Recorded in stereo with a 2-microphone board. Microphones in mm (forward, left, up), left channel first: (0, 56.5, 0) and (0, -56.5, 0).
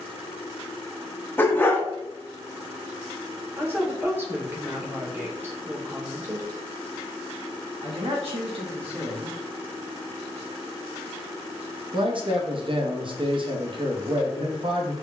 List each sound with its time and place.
1.4 s a dog barking: 20° left (ahead or behind), 0.6 m
3.6 s a woman speaking: 20° right (ahead or behind), 0.8 m
7.8 s a man speaking: 60° right (ahead or behind), 1.2 m
11.9 s a man speaking: 50° right (ahead or behind), 0.7 m